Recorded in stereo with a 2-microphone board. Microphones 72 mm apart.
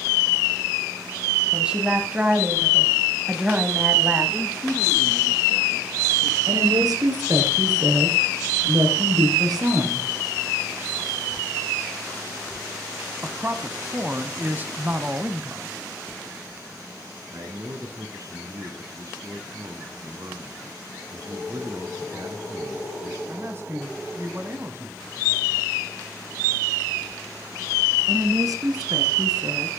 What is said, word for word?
And she laughed dryly with a, a dry, mad laugh. And in this respect, he says, let them be for sowing. A crop of corn is not all income. I know the picture for years that we stored corn from Vernon. It was literally a bad thing. And that's the, the what ails me. And in this respect, he said,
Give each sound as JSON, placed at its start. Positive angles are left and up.
{"t": 1.5, "sound": "a woman speaking", "side_deg": -15, "distance_m": 1.5}
{"t": 4.3, "sound": "a man speaking", "side_deg": -5, "distance_m": 5.5}
{"t": 6.5, "sound": "a woman speaking", "side_deg": -65, "distance_m": 4.5}
{"t": 13.2, "sound": "a man speaking", "side_deg": -25, "distance_m": 1.1}
{"t": 17.3, "sound": "a man speaking", "side_deg": -55, "distance_m": 2.5}
{"t": 23.3, "sound": "a man speaking", "side_deg": -30, "distance_m": 1.5}
{"t": 28.1, "sound": "a woman speaking", "side_deg": -55, "distance_m": 2.0}